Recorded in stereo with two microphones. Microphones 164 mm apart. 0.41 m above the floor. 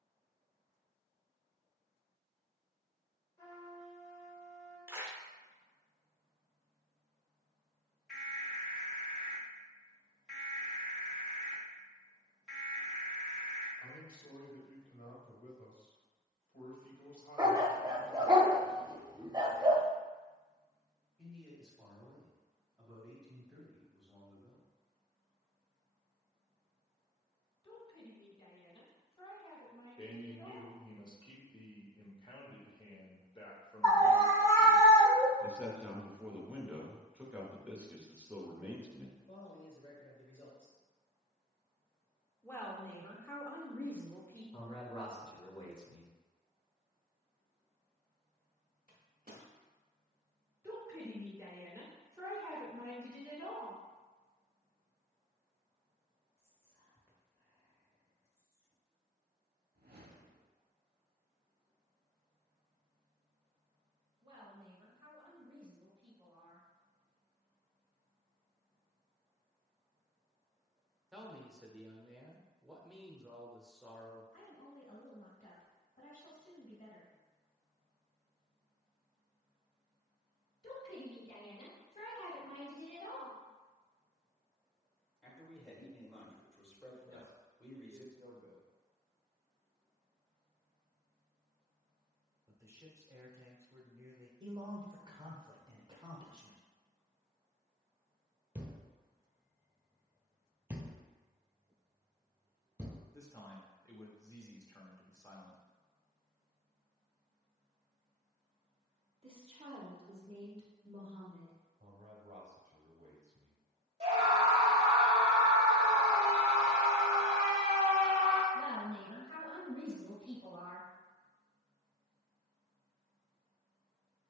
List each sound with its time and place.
3.4 s a trumpet: 25° left (ahead or behind), 1.5 m
4.9 s a clap: 15° right (ahead or behind), 0.5 m
8.1 s an alarm: centre (ahead or behind), 1.9 m
13.8 s a man speaking: 55° left (ahead or behind), 1.7 m
17.4 s a dog barking: 30° right (ahead or behind), 0.6 m
21.2 s a man speaking: 5° right (ahead or behind), 2.0 m
27.6 s a woman speaking: 35° left (ahead or behind), 1.3 m
30.0 s a man speaking: 30° left (ahead or behind), 1.0 m
33.8 s a scream: 20° left (ahead or behind), 1.0 m
35.4 s a man speaking: 10° right (ahead or behind), 0.8 m
39.2 s a man speaking: 45° left (ahead or behind), 2.0 m
42.4 s a woman speaking: 15° left (ahead or behind), 0.8 m
44.5 s a man speaking: 35° left (ahead or behind), 1.2 m
48.9 s a microwave: 55° right (ahead or behind), 1.1 m
50.6 s a woman speaking: 20° right (ahead or behind), 0.9 m
56.4 s whispering: 15° left (ahead or behind), 1.4 m
59.8 s a whoosh: 80° right, 0.6 m
64.2 s a woman speaking: 30° right (ahead or behind), 1.8 m
71.1 s a man speaking: 5° right (ahead or behind), 0.8 m
74.3 s a woman speaking: 55° left (ahead or behind), 1.9 m
80.6 s a woman speaking: 40° left (ahead or behind), 1.8 m
85.2 s a man speaking: 15° left (ahead or behind), 1.2 m
87.0 s a man speaking: 35° right (ahead or behind), 0.9 m
92.5 s a man speaking: 20° right (ahead or behind), 0.8 m
94.4 s a man speaking: 30° right (ahead or behind), 0.9 m
98.5 s a thud: 15° right (ahead or behind), 0.6 m
103.1 s a man speaking: 20° left (ahead or behind), 0.8 m
109.2 s a woman speaking: 35° right (ahead or behind), 0.9 m
111.8 s a man speaking: 55° right (ahead or behind), 1.6 m
114.0 s a scream: 40° right (ahead or behind), 1.6 m
118.5 s a woman speaking: 35° left (ahead or behind), 1.9 m